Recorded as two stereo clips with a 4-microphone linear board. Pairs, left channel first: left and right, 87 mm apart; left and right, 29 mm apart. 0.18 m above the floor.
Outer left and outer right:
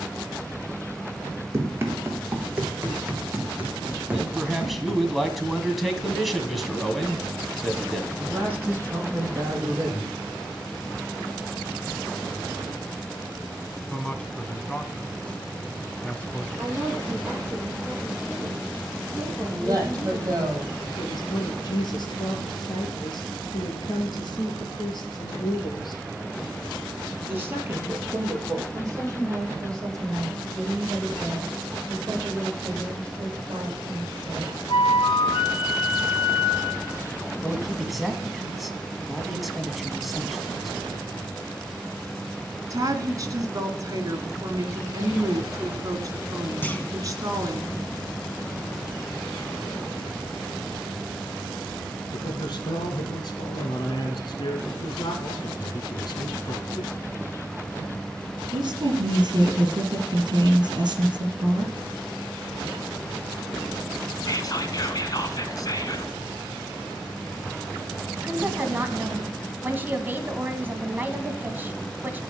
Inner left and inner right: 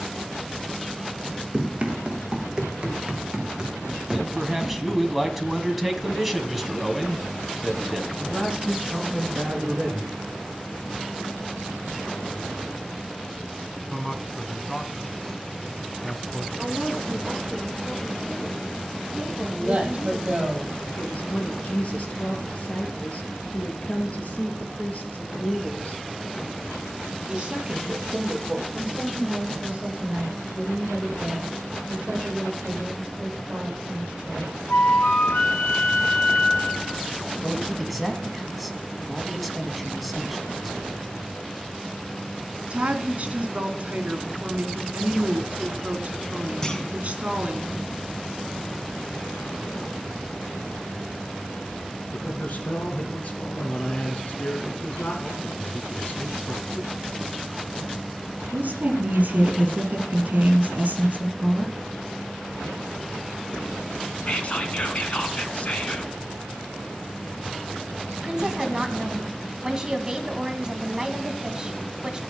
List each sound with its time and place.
1.5 s running footsteps: 30° right (ahead or behind), 3.5 m; by 5.0 s 10° right (ahead or behind), 4.5 m
4.1 s a man speaking: centre (ahead or behind), 1.6 m
8.2 s a man speaking: 25° right (ahead or behind), 8.5 m
13.9 s a man speaking: 15° left (ahead or behind), 1.1 m
16.6 s a woman speaking: 20° right (ahead or behind), 7.5 m
19.5 s a woman speaking: 40° right (ahead or behind), 7.5 m
21.0 s a woman speaking: 55° left (ahead or behind), 3.5 m
27.3 s a woman speaking: 25° right (ahead or behind), 4 m
28.7 s a woman speaking: 35° right (ahead or behind), 8 m
34.7 s a flute: 85° left, 4 m
37.4 s a man speaking: centre (ahead or behind), 1.7 m
42.7 s a woman speaking: 40° right (ahead or behind), 2 m
46.6 s a clunk: 20° left (ahead or behind), 1.5 m
52.1 s a man speaking: 55° left (ahead or behind), 2.5 m
58.5 s a woman speaking: 55° right (ahead or behind), 3.5 m
64.3 s whispering: 45° left (ahead or behind), 1.7 m
68.2 s a woman speaking: 20° right (ahead or behind), 1.5 m